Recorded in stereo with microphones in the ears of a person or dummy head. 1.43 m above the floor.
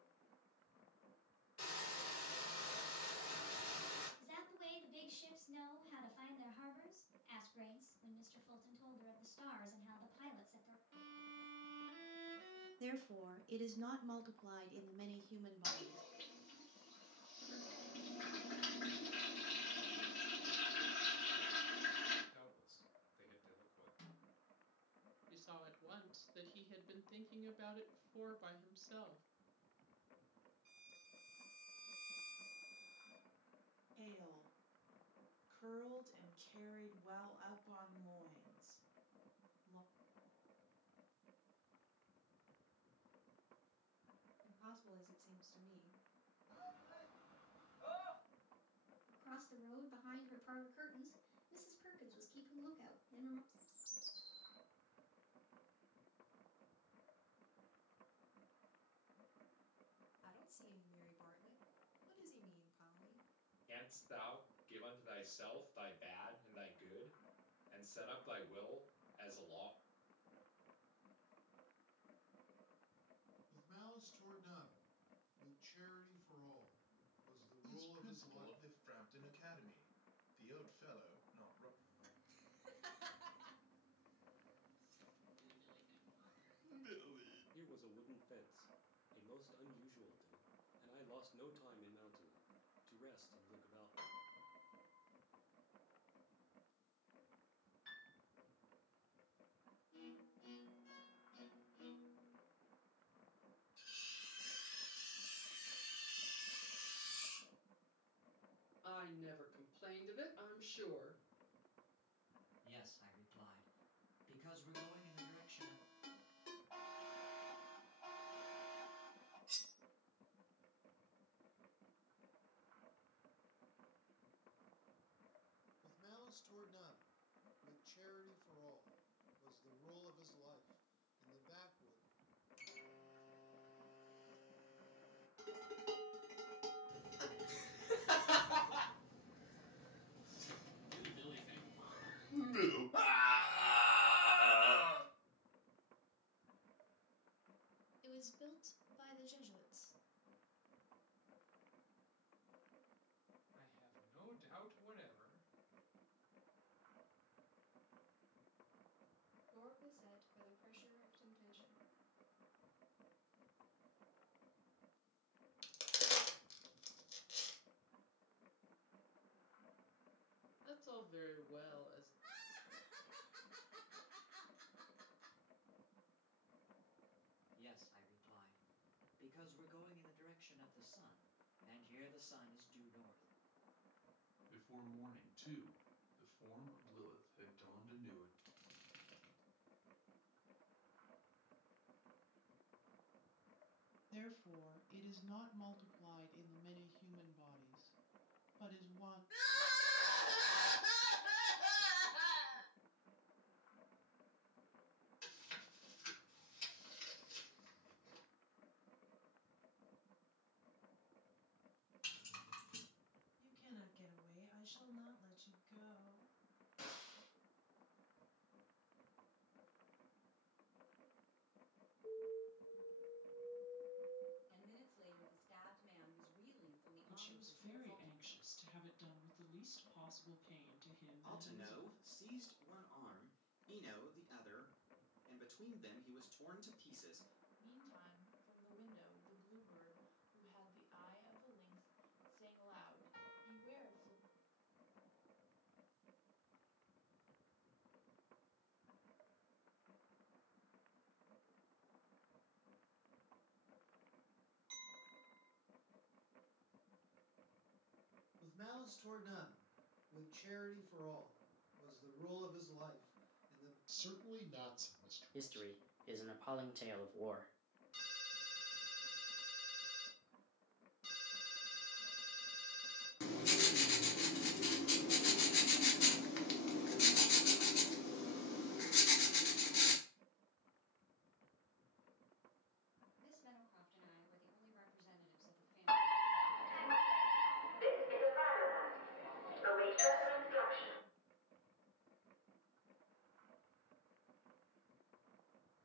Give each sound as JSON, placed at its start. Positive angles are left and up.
{"t": 1.6, "sound": "crushing", "side_deg": 30, "distance_m": 2.5}
{"t": 4.2, "sound": "a woman speaking", "side_deg": 35, "distance_m": 2.0}
{"t": 10.9, "sound": "a violin", "side_deg": -70, "distance_m": 0.5}
{"t": 12.8, "sound": "a woman speaking", "side_deg": -85, "distance_m": 0.6}
{"t": 15.6, "sound": "a toilet flushing", "side_deg": 45, "distance_m": 1.5}
{"t": 22.3, "sound": "a man speaking", "side_deg": 85, "distance_m": 1.2}
{"t": 24.0, "sound": "a snare drum", "side_deg": 40, "distance_m": 2.0}
{"t": 25.3, "sound": "a woman speaking", "side_deg": -65, "distance_m": 0.6}
{"t": 30.6, "sound": "a violin", "side_deg": -40, "distance_m": 1.1}
{"t": 34.0, "sound": "a woman speaking", "side_deg": -70, "distance_m": 0.8}
{"t": 44.4, "sound": "a woman speaking", "side_deg": -70, "distance_m": 0.9}
{"t": 46.5, "sound": "a shout", "side_deg": 40, "distance_m": 1.7}
{"t": 49.1, "sound": "a woman speaking", "side_deg": 55, "distance_m": 1.9}
{"t": 53.5, "sound": "a bird", "side_deg": -5, "distance_m": 0.5}
{"t": 60.2, "sound": "a woman speaking", "side_deg": 80, "distance_m": 0.7}
{"t": 63.7, "sound": "a man speaking", "side_deg": 40, "distance_m": 1.4}
{"t": 73.5, "sound": "a man speaking", "side_deg": 75, "distance_m": 2.0}
{"t": 77.6, "sound": "a man speaking", "side_deg": 80, "distance_m": 1.2}
{"t": 81.8, "sound": "laughter", "side_deg": -50, "distance_m": 0.7}
{"t": 87.5, "sound": "a man speaking", "side_deg": 20, "distance_m": 0.5}
{"t": 94.0, "sound": "a piano", "side_deg": 25, "distance_m": 0.6}
{"t": 97.8, "sound": "a piano", "side_deg": -5, "distance_m": 1.1}
{"t": 99.9, "sound": "a violin", "side_deg": 55, "distance_m": 0.6}
{"t": 103.8, "sound": "cutlery clinking", "side_deg": 70, "distance_m": 1.8}
{"t": 108.8, "sound": "a woman speaking", "side_deg": 45, "distance_m": 1.4}
{"t": 112.6, "sound": "a man speaking", "side_deg": 45, "distance_m": 2.0}
{"t": 114.7, "sound": "a ringtone", "side_deg": 65, "distance_m": 1.0}
{"t": 116.7, "sound": "a buzzer", "side_deg": -5, "distance_m": 1.1}
{"t": 119.5, "sound": "cutlery clinking", "side_deg": -60, "distance_m": 1.0}
{"t": 125.8, "sound": "a man speaking", "side_deg": 25, "distance_m": 0.6}
{"t": 132.6, "sound": "a microwave", "side_deg": 50, "distance_m": 0.5}
{"t": 135.4, "sound": "dishes clattering", "side_deg": -25, "distance_m": 1.2}
{"t": 136.9, "sound": "laughter", "side_deg": 70, "distance_m": 1.1}
{"t": 142.9, "sound": "a scream", "side_deg": 30, "distance_m": 1.0}
{"t": 148.0, "sound": "a woman speaking", "side_deg": 45, "distance_m": 0.6}
{"t": 153.6, "sound": "a man speaking", "side_deg": 60, "distance_m": 1.5}
{"t": 159.5, "sound": "a woman speaking", "side_deg": -25, "distance_m": 0.9}
{"t": 165.6, "sound": "a crack", "side_deg": 40, "distance_m": 0.6}
{"t": 170.6, "sound": "a woman speaking", "side_deg": 55, "distance_m": 0.6}
{"t": 172.2, "sound": "laughter", "side_deg": -50, "distance_m": 0.6}
{"t": 177.6, "sound": "a man speaking", "side_deg": 50, "distance_m": 1.9}
{"t": 184.5, "sound": "a man speaking", "side_deg": 35, "distance_m": 1.5}
{"t": 188.4, "sound": "a squeak", "side_deg": -20, "distance_m": 0.5}
{"t": 194.1, "sound": "a woman speaking", "side_deg": 40, "distance_m": 0.7}
{"t": 199.3, "sound": "crying", "side_deg": 55, "distance_m": 1.7}
{"t": 205.2, "sound": "chewing", "side_deg": 40, "distance_m": 1.3}
{"t": 212.0, "sound": "a rattle", "side_deg": 60, "distance_m": 2.5}
{"t": 213.4, "sound": "a woman speaking", "side_deg": 40, "distance_m": 2.0}
{"t": 216.8, "sound": "a gunshot", "side_deg": 35, "distance_m": 0.9}
{"t": 222.0, "sound": "an alarm", "side_deg": 25, "distance_m": 1.2}
{"t": 224.5, "sound": "a woman speaking", "side_deg": 35, "distance_m": 1.3}
{"t": 227.1, "sound": "a woman speaking", "side_deg": 40, "distance_m": 2.0}
{"t": 231.2, "sound": "a man speaking", "side_deg": 70, "distance_m": 1.7}
{"t": 237.6, "sound": "a woman speaking", "side_deg": 75, "distance_m": 1.3}
{"t": 243.1, "sound": "a piano", "side_deg": 75, "distance_m": 1.8}
{"t": 254.7, "sound": "a clink", "side_deg": -30, "distance_m": 1.2}
{"t": 258.4, "sound": "a man speaking", "side_deg": -55, "distance_m": 1.1}
{"t": 263.9, "sound": "a man speaking", "side_deg": -45, "distance_m": 1.0}
{"t": 265.3, "sound": "a man speaking", "side_deg": -10, "distance_m": 0.5}
{"t": 267.9, "sound": "a ringtone", "side_deg": 35, "distance_m": 2.5}
{"t": 273.2, "sound": "writing", "side_deg": 60, "distance_m": 0.6}
{"t": 283.2, "sound": "a woman speaking", "side_deg": 35, "distance_m": 1.5}
{"t": 285.9, "sound": "a fire alarm", "side_deg": 50, "distance_m": 1.5}
{"t": 290.0, "sound": "a doorbell", "side_deg": 40, "distance_m": 2.0}